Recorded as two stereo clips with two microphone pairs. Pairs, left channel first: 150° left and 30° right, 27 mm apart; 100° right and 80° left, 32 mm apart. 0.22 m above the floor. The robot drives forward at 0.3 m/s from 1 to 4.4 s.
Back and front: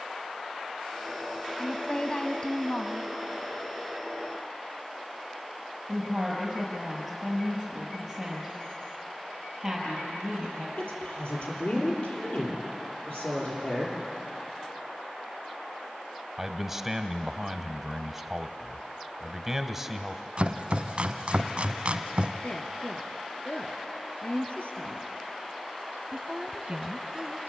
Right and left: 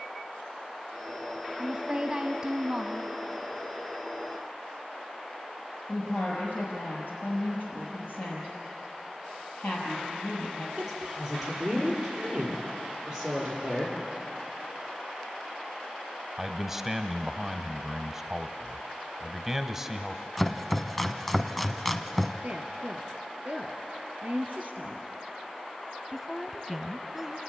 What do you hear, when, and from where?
1.6 s a woman speaking: 115° left, 1.3 m; by 3.1 s 135° left, 1.5 m
5.9 s a woman speaking: 115° right, 5.5 m
10.8 s a woman speaking: 160° left, 6.5 m
16.4 s a man speaking: 20° left, 0.9 m
20.4 s chopping: 20° right, 1.2 m
22.4 s a woman speaking: 120° left, 3.5 m
26.1 s a woman speaking: 5° right, 1.3 m